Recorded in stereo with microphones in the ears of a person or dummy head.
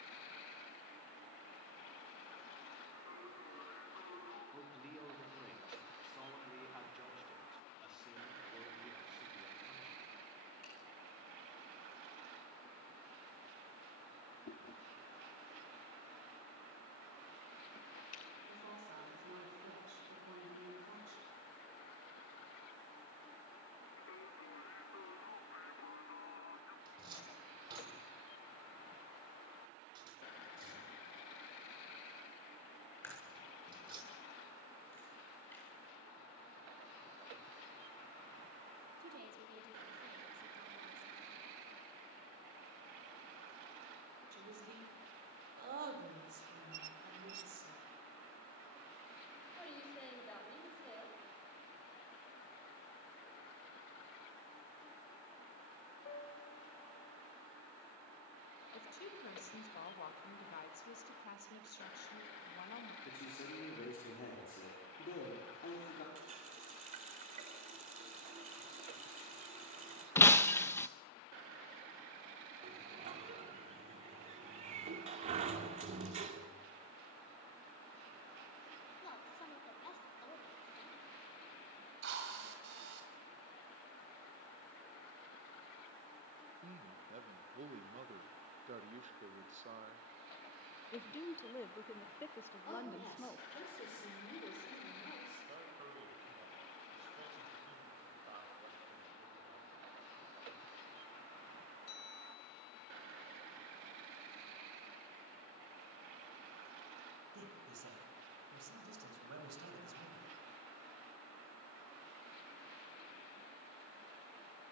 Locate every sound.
2.9 s singing: 85° left, 10 m
4.5 s a man speaking: 10° right (ahead or behind), 3 m
10.6 s a finger snap: 45° left (ahead or behind), 9 m
14.5 s chewing: 35° left (ahead or behind), 1.1 m
18.5 s a woman speaking: 85° right, 6.5 m
24.0 s singing: 60° left (ahead or behind), 0.9 m
26.9 s a cupboard door: 20° right (ahead or behind), 6 m
33.0 s a crack: 5° left (ahead or behind), 7.5 m
39.0 s a woman speaking: 55° right (ahead or behind), 3.5 m
44.3 s a woman speaking: 55° right (ahead or behind), 5 m
46.7 s a squeak: 55° right (ahead or behind), 0.8 m
49.5 s a woman speaking: 15° left (ahead or behind), 7.5 m
56.0 s a piano: 30° left (ahead or behind), 1.4 m
58.7 s a woman speaking: 45° left (ahead or behind), 2.0 m
63.0 s a man speaking: 40° left (ahead or behind), 4 m
66.2 s a running tap: 45° right (ahead or behind), 3.5 m
70.2 s breaking glass: 5° left (ahead or behind), 0.8 m
72.6 s a sliding door: 45° right (ahead or behind), 2.5 m
79.0 s a woman speaking: 35° left (ahead or behind), 4 m
82.0 s a drill: 65° right (ahead or behind), 6.5 m
86.6 s a man speaking: 45° right (ahead or behind), 1.6 m
90.9 s a woman speaking: 20° left (ahead or behind), 0.9 m
92.7 s a woman speaking: 40° left (ahead or behind), 4.5 m
95.5 s a man speaking: 30° right (ahead or behind), 8 m
101.9 s a bell: 60° left (ahead or behind), 2.5 m
107.3 s a man speaking: 85° right, 6.5 m